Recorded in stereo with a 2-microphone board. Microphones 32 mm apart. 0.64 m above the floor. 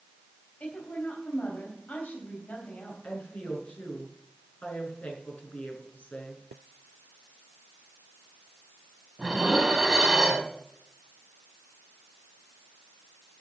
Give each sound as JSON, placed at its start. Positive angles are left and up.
{"t": 0.6, "sound": "a woman speaking", "side_deg": 60, "distance_m": 4.0}
{"t": 3.0, "sound": "a woman speaking", "side_deg": 50, "distance_m": 7.0}
{"t": 9.2, "sound": "dishes clattering", "side_deg": -15, "distance_m": 3.5}